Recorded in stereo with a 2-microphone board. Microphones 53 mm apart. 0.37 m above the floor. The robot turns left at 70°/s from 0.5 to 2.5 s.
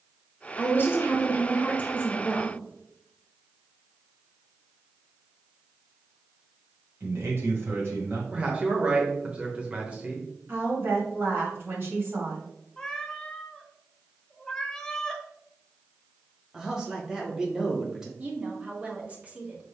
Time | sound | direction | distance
0.6 | a woman speaking | 130° left | 1.2 m
7.0 | a man speaking | 50° right (ahead or behind) | 2.0 m
8.3 | a man speaking | 25° right (ahead or behind) | 0.8 m
10.5 | a woman speaking | 50° right (ahead or behind) | 2.5 m
12.8 | a cat meowing | 15° left (ahead or behind) | 0.7 m
16.5 | a man speaking | 10° right (ahead or behind) | 1.6 m
18.2 | a woman speaking | 30° right (ahead or behind) | 1.3 m